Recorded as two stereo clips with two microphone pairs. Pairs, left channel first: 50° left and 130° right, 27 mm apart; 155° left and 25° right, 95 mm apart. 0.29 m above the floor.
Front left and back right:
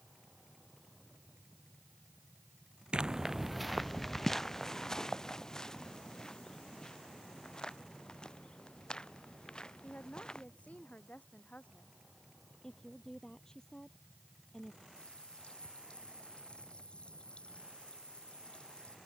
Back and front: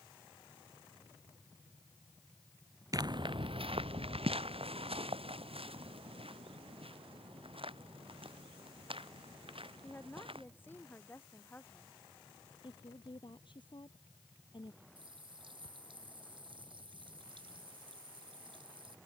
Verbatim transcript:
She had not yet seen her destined husband. If you'll do that, she said, and if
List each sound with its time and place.
2.9 s footsteps: 75° right; by 10.4 s 5° right
9.8 s a woman speaking: 85° left
12.6 s a woman speaking: 120° left
14.9 s a running tap: straight ahead